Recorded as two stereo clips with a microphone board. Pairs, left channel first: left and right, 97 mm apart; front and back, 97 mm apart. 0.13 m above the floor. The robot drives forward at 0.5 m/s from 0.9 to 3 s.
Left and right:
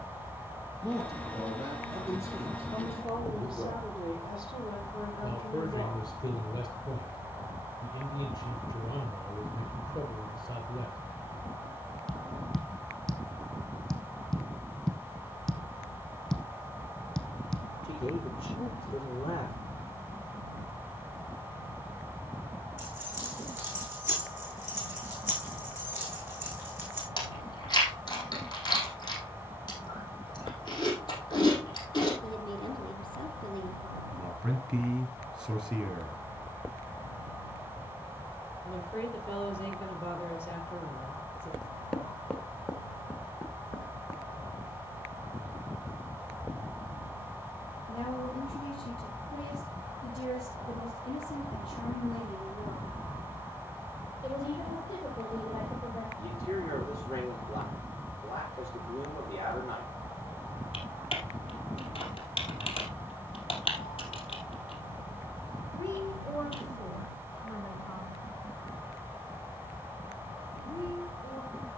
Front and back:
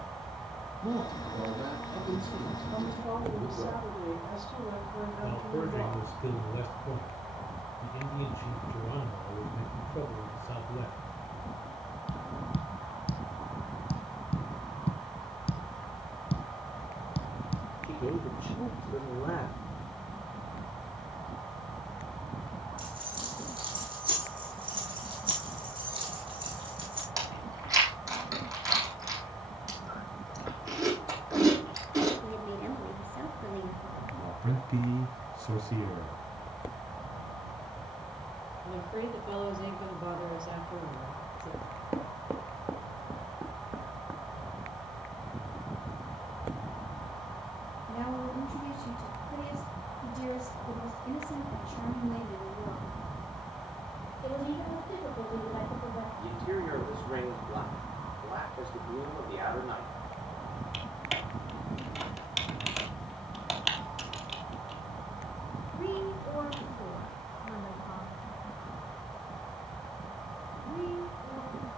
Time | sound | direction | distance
0.8 | a man speaking | 135° left | 2.5 m
2.7 | a woman speaking | 135° left | 5 m
5.2 | a man speaking | 55° left | 2 m
12.1 | tapping | 5° left | 0.9 m
17.8 | a woman speaking | 70° left | 5.5 m
22.8 | keys jangling | 165° right | 6 m
27.2 | chewing | 130° left | 4 m
32.2 | a woman speaking | 115° left | 2 m
34.1 | a man speaking | 170° right | 2.5 m
38.6 | a woman speaking | 150° left | 3.5 m
41.6 | knocking | 165° left | 0.8 m
47.9 | a woman speaking | 85° left | 3.5 m
54.2 | a woman speaking | 60° left | 3.5 m
56.2 | a man speaking | 155° left | 6 m
60.7 | typing on a keyboard | 90° left | 2 m
65.7 | a woman speaking | 55° left | 1.3 m
70.6 | a woman speaking | 105° left | 3.5 m